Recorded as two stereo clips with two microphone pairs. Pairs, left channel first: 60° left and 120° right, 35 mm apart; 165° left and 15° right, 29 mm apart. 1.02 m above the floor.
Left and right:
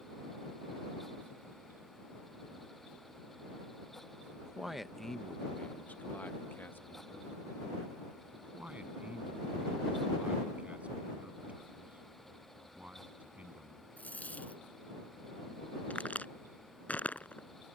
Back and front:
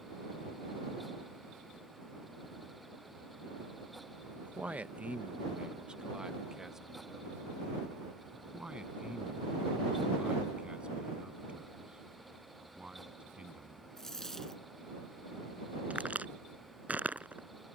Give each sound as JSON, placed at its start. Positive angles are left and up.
{"t": 4.3, "sound": "a man speaking", "azimuth_deg": -50}
{"t": 8.3, "sound": "a man speaking", "azimuth_deg": -70}
{"t": 14.0, "sound": "a dropped coin", "azimuth_deg": 95}
{"t": 15.9, "sound": "a crack", "azimuth_deg": 20}